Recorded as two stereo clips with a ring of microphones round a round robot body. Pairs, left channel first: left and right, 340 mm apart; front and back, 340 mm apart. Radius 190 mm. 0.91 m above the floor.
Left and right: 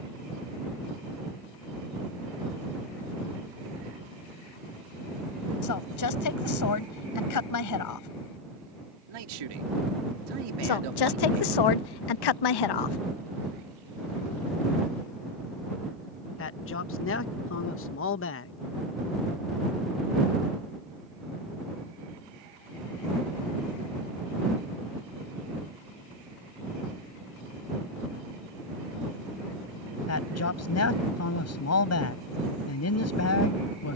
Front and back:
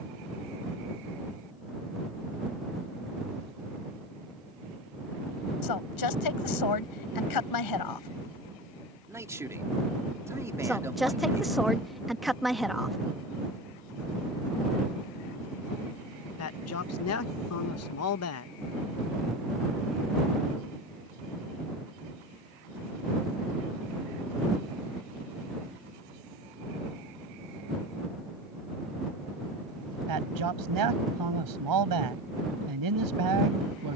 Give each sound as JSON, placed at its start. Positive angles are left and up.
{"t": 5.6, "sound": "a woman speaking", "azimuth_deg": 40}
{"t": 9.1, "sound": "a man speaking", "azimuth_deg": -95}
{"t": 10.6, "sound": "a woman speaking", "azimuth_deg": 90}
{"t": 16.4, "sound": "a man speaking", "azimuth_deg": 40}
{"t": 30.1, "sound": "a man speaking", "azimuth_deg": 140}